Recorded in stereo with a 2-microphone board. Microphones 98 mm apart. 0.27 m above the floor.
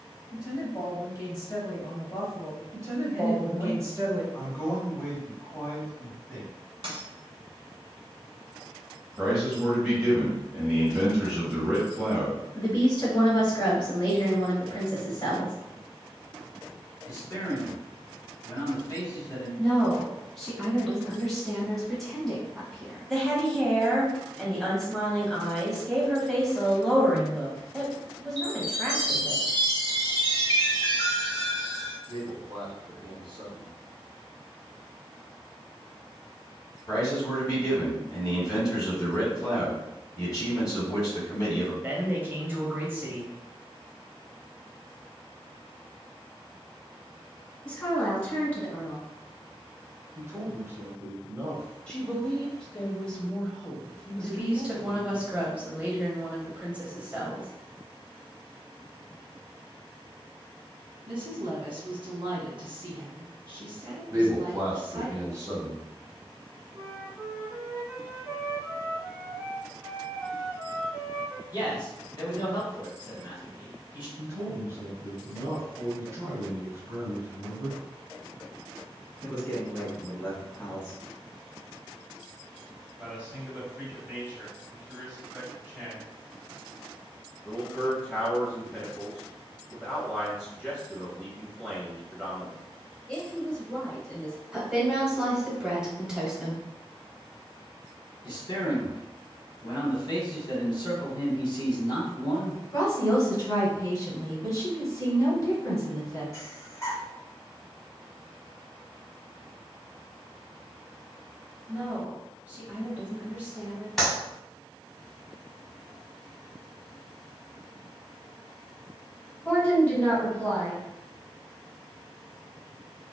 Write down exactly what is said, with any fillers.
Lieutenant Baldwin gained steadily on the Buffalo. Lieutenant Baldwin gained steadily. I'm going to wait, be quiet, and think. Prizes were to be given, and the inventors of the Red Cloud. The bees took one of us scrubs and laid her in one of the princess's saddles. Experiment. Went on the face, she said. No, she either doesn't understand or is pretending up here. The heavy hair and the unsmiling eyes gave her face a lowering look. It was not attractive. People clapped all of a sudden. Prizes were to be given, and the inventors of the Red Cloud, the achievements of which the committee of... Then they came to a great city. Miss Carlyle turned to the Earl. He told himself that it was enough. She believed there was more hope. The bees took one of us scrubs and laid her in one of the princess's cells. Missus Levis was delighted to see him. She said it was like clasped her hands suddenly. Yes, there was no help for it, said the Master Bee. He should have told himself that it was not before he tried any experiments, remember? It was getting late when we left the palace. About a singular freak of nature, the curious effect of Chang. Little curved towers and pinnacles, with outlines suggestive of leaping flames predominant. If he was right in his... A thin round slice of bread and toast them. Despairing. When on the faces that encircle him he sees not one. Rossi also tried patiently, but she could see no difference in the text. No, she either doesn't understand it. Horton did not reply.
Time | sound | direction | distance
0.3 | a woman speaking | 40° left (ahead or behind) | 1.4 m
2.7 | a woman speaking | 30° right (ahead or behind) | 1.1 m
4.3 | a man speaking | 25° left (ahead or behind) | 1.8 m
6.8 | a dropped coin | 55° right (ahead or behind) | 1.3 m
9.2 | a man speaking | 10° right (ahead or behind) | 1.1 m
12.6 | a woman speaking | 35° left (ahead or behind) | 1.4 m
17.1 | a man speaking | 35° left (ahead or behind) | 1.7 m
19.6 | a woman speaking | 5° left (ahead or behind) | 1.1 m
23.1 | a woman speaking | 5° left (ahead or behind) | 1.3 m
28.4 | a chime | 40° left (ahead or behind) | 1.3 m
32.1 | a man speaking | 55° right (ahead or behind) | 1.7 m
36.9 | a man speaking | 40° left (ahead or behind) | 1.9 m
41.8 | a man speaking | 20° right (ahead or behind) | 1.0 m
47.6 | a woman speaking | 20° left (ahead or behind) | 1.7 m
50.1 | a man speaking | 25° right (ahead or behind) | 1.0 m
51.9 | a woman speaking | 10° left (ahead or behind) | 0.9 m
54.2 | a woman speaking | 15° right (ahead or behind) | 1.0 m
61.1 | a woman speaking | 60° right (ahead or behind) | 1.8 m
64.1 | a man speaking | 35° right (ahead or behind) | 1.8 m
66.7 | a flute | 20° right (ahead or behind) | 0.9 m
71.5 | a man speaking | 45° left (ahead or behind) | 1.9 m
74.2 | a man speaking | 30° right (ahead or behind) | 1.7 m
79.2 | a man speaking | 25° left (ahead or behind) | 1.7 m
83.0 | a man speaking | 15° right (ahead or behind) | 1.6 m
87.5 | a man speaking | 5° right (ahead or behind) | 1.2 m
93.1 | a woman speaking | 10° left (ahead or behind) | 1.0 m
94.5 | a woman speaking | 10° right (ahead or behind) | 1.0 m
98.2 | a man speaking | 50° left (ahead or behind) | 1.6 m
102.7 | a woman speaking | 40° left (ahead or behind) | 1.4 m
106.3 | breathing | 30° left (ahead or behind) | 1.0 m
111.7 | a woman speaking | 15° right (ahead or behind) | 1.2 m
114.0 | a clap | centre (ahead or behind) | 1.5 m
119.5 | a woman speaking | 15° left (ahead or behind) | 1.7 m